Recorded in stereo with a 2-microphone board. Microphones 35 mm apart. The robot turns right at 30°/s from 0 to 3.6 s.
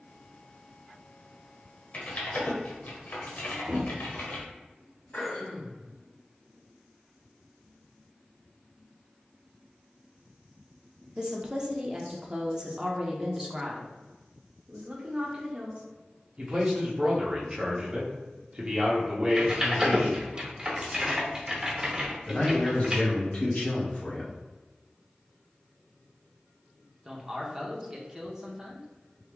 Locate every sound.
1.9 s typing on a keyboard: 40° left (ahead or behind), 0.9 m; by 4.4 s 80° left, 0.9 m
3.7 s a thud: 35° right (ahead or behind), 1.0 m
5.1 s throat clearing: 50° left (ahead or behind), 2.0 m
11.2 s a woman speaking: 25° right (ahead or behind), 0.7 m
14.7 s a woman speaking: 40° right (ahead or behind), 1.2 m
16.4 s a man speaking: 30° right (ahead or behind), 1.0 m
19.4 s typing on a keyboard: 20° right (ahead or behind), 0.9 m
22.3 s a man speaking: 40° left (ahead or behind), 1.2 m
27.1 s a man speaking: 15° right (ahead or behind), 0.8 m